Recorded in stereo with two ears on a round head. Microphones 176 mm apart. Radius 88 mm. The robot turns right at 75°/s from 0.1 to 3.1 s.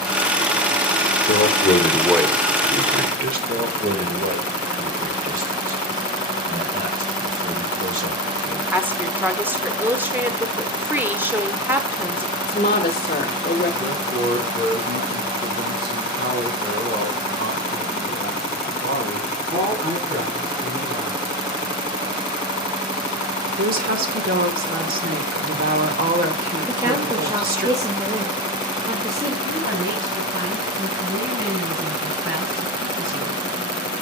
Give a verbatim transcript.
twelve floated away to a great distance. twelve floated away to a great distance. Now that is really close up. Passenger progress for illustrated booklet three showing halftones. It's modest, sir. Oh, yeah. Therefore, the power parallel all uncorrected in his eyes. Those husky dogs last night could devour all our cat. The cat was shot twice in the leg. But the same thing on the extra time, and the Canadian was in the fast.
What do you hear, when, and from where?
1.3 s a man speaking: 115° left, 1.4 m; by 3.4 s 110° right, 1.4 m
3.5 s a man speaking: 45° right (ahead or behind), 2.5 m
8.7 s a woman speaking: 10° right (ahead or behind), 1.0 m
12.5 s a woman speaking: 30° left (ahead or behind), 1.2 m
13.8 s a man speaking: 55° right (ahead or behind), 4.5 m
19.5 s a man speaking: 30° right (ahead or behind), 4 m
23.4 s a woman speaking: 50° right (ahead or behind), 1.7 m
26.7 s a woman speaking: 15° right (ahead or behind), 1.6 m
29.4 s a woman speaking: 65° right (ahead or behind), 6.5 m